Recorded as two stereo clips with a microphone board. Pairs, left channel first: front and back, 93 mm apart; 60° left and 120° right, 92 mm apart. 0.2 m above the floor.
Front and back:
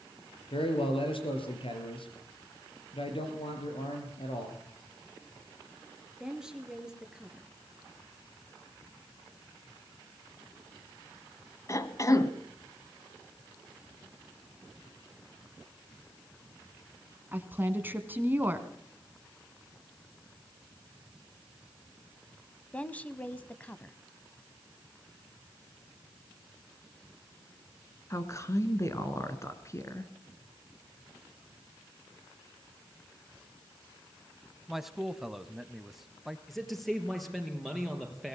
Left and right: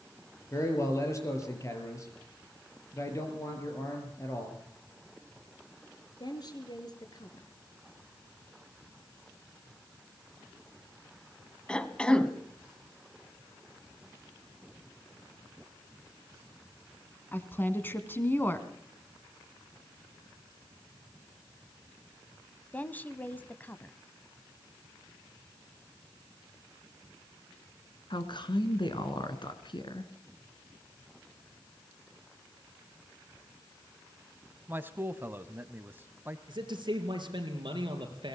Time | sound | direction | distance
0.5 | a man speaking | 5° left | 4.5 m
6.2 | a woman speaking | 100° left | 3 m
11.7 | a cough | 10° right | 1.2 m
17.3 | a woman speaking | 120° left | 1.9 m
22.7 | a woman speaking | 40° left | 1.0 m
28.1 | a woman speaking | 50° left | 2 m
34.7 | a man speaking | 100° right | 1.0 m
36.5 | a man speaking | 90° right | 4 m